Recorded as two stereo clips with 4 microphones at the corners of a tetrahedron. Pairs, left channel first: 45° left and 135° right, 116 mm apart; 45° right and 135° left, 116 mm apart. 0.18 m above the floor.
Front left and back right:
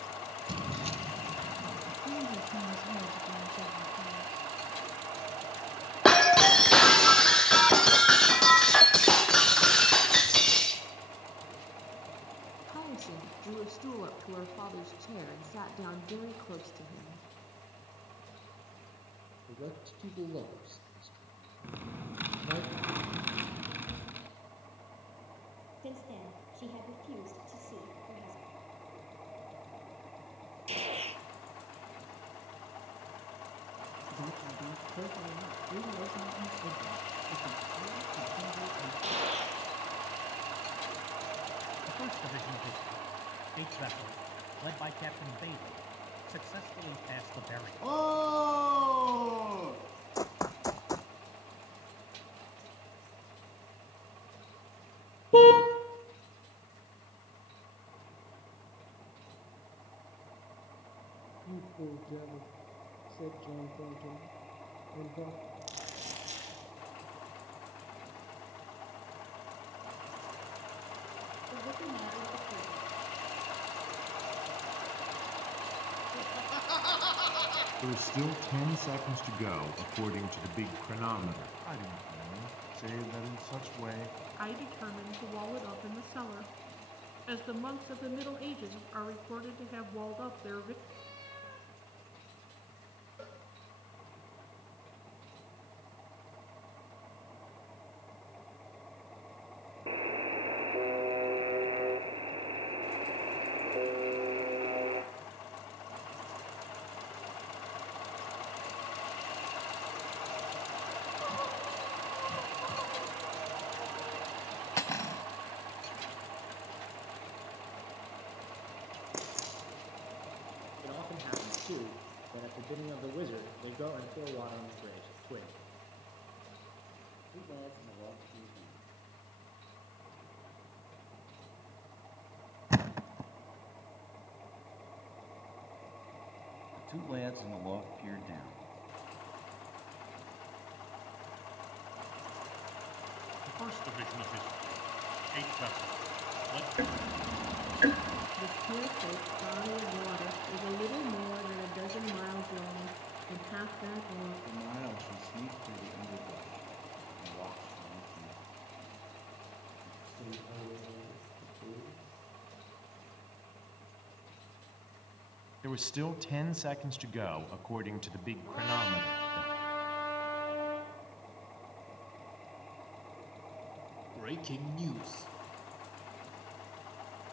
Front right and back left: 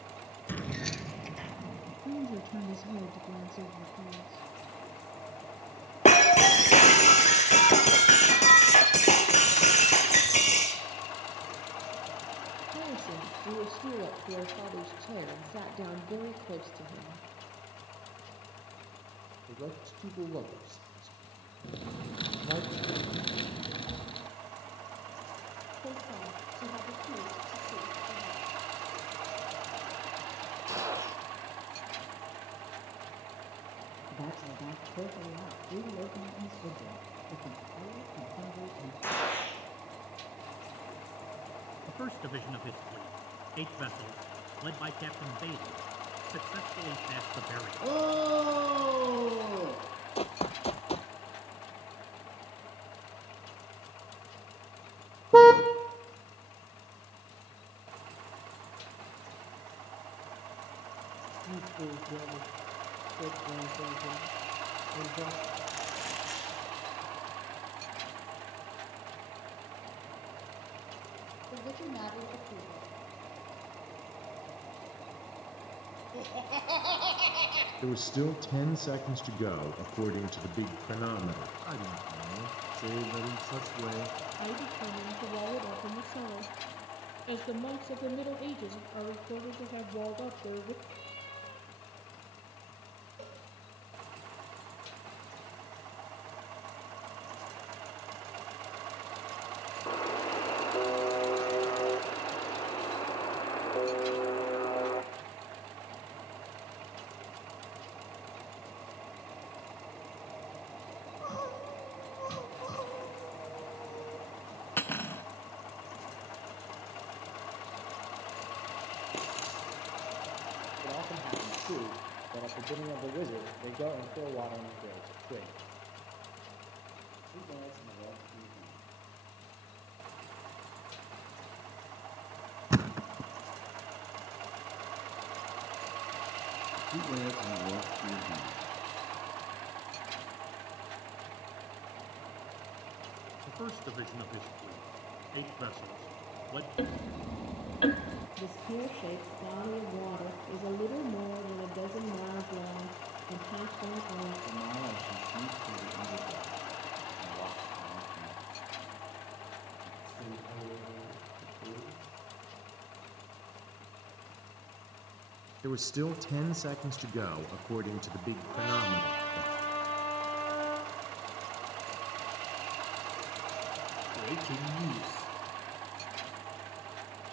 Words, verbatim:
Mimi hupenda kula chakula cha haraka. Hyacinth drew a stool up to her father's chair and sat down very close to him. Direct to the lowest. Mark. They said she had refused to speak for help. That turned out perfectly out. Three Rosemont individuals with the clear and hungry and the first division of this fleet, eight vessels, led by Captain Bailey, successfully passed the barrier. Oh! You poor devil, said John Thornton, and Buck. The wiki nodded approval. There were still ten seconds to go, according to the big chronometer. I didn't know. Save that in such way. I determined to wall it up in the cellar, as the monks of the Middle Ages are recorded to have walled up their vic- It often happens, too, that at the bidding of the wizard, they go and pour water on the graves with twigs. The two dogs have walked in vain. The two lads have walked in vain. The first division of his fleet, eight vessels, led... This pear-shaped body of water is a little more than a dozen miles long and half that on... For miles she sneaked through the underbrush and watched the mutiny. Say hello to birds. There were still ten seconds to go, according to the big chronometer. Breaking news.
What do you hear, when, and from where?
0.5 s keys jangling: 110° right, 1.0 m; by 1.9 s 145° right, 2.5 m
2.0 s a woman speaking: 125° left, 1.3 m
6.0 s breaking glass: 40° right, 1.9 m
12.7 s a woman speaking: 95° left, 3 m
19.5 s a man speaking: 170° right, 4.5 m
21.6 s typing on a keyboard: 65° right, 1.4 m
25.8 s a woman speaking: 130° right, 5.5 m
30.7 s a gunshot: 160° right, 1.1 m
34.1 s a woman speaking: 100° right, 3.5 m
39.0 s a gunshot: 115° right, 5.5 m
41.9 s a man speaking: 10° left, 1.1 m
47.8 s a shout: 135° left, 1.6 m
50.1 s running footsteps: 15° right, 0.6 m
55.3 s a car horn: 40° left, 2.5 m
61.5 s a woman speaking: 90° left, 3.5 m
65.6 s crumpling: 135° right, 10 m
71.5 s a woman speaking: 95° right, 5.5 m
76.1 s laughter: 90° left, 2.5 m
77.8 s a man speaking: 70° right, 1.6 m
81.6 s a man speaking: 150° left, 1.5 m
84.4 s a woman speaking: 60° right, 2.5 m
90.8 s a cat meowing: 80° right, 3 m
93.2 s a cowbell: 150° left, 9.5 m
99.9 s a buzzer: 95° right, 1.7 m
111.0 s crying: 20° right, 2 m
114.8 s cutlery clinking: 5° left, 0.6 m
119.1 s a camera shutter: 70° right, 6 m
120.8 s a man speaking: 175° right, 3.5 m
127.2 s a man speaking: 25° right, 7 m
132.7 s a thud: 175° left, 0.5 m
136.8 s a man speaking: 175° right, 1.6 m
143.5 s a man speaking: 130° left, 1.7 m
146.8 s ticking: 80° right, 1.2 m
148.4 s a woman speaking: 60° right, 2.5 m
154.4 s a man speaking: 50° right, 4 m
160.0 s a man speaking: 95° right, 8 m
165.6 s a man speaking: 150° left, 1.6 m
168.5 s a trumpet: 15° right, 7 m
174.2 s a man speaking: 35° right, 3.5 m